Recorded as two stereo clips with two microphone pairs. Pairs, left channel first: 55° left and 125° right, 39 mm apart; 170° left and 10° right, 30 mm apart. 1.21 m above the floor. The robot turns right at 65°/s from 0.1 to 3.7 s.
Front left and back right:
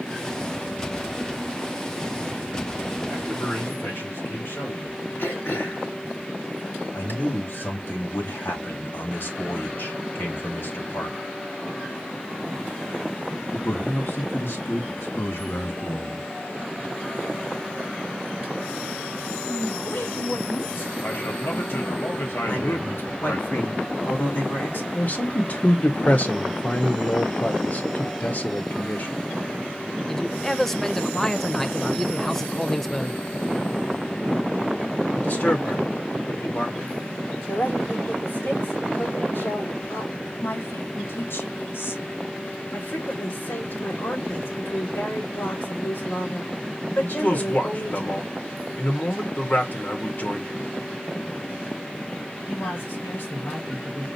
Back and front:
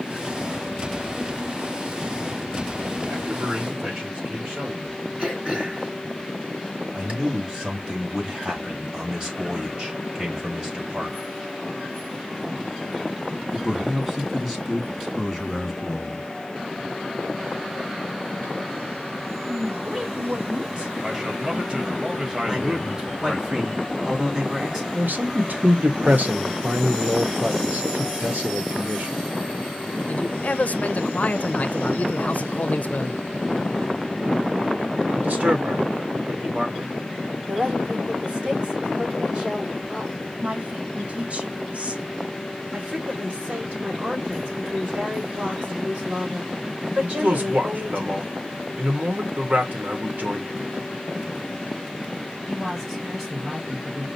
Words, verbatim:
After her imperfections came showing. I knew something would happen on this voyage, came from Mister Parker. Perhaps it could escape exposure after all. No, it wouldn't. I shall love it as long as I live. I wouldn't, quite freely, although they were excellent. There's something too depressing in finding the old hut in such a desolate condition. Did you ever spend a quieter night in our little house at Collingsburg? Disturb her, Lady Bartlett. To let him think the sticks of coconut shell in the pot. My favorite teachers. I frequently say to my armpits between varied blocks of loose lava, but generally close watch, Lamont. In a moment, the raft and I will join you. He was mostly writing for the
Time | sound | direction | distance
3.1 | a man speaking | 5° left | 2.5 m
5.2 | throat clearing | 35° left | 3.5 m
6.9 | a man speaking | 50° left | 2.5 m
13.5 | a man speaking | 65° left | 1.9 m
19.5 | a woman speaking | 45° left | 1.3 m
21.0 | a man speaking | 65° left | 1.5 m
22.4 | a man speaking | 55° left | 2.5 m
24.9 | a man speaking | 10° left | 1.2 m
30.1 | a man speaking | 130° left | 0.5 m
35.1 | a man speaking | 25° left | 1.6 m
37.5 | a woman speaking | 45° left | 3.5 m
40.4 | a woman speaking | 35° left | 0.9 m
42.7 | a woman speaking | 35° left | 2.5 m
47.0 | a man speaking | 15° left | 1.3 m
52.5 | a man speaking | 65° left | 1.7 m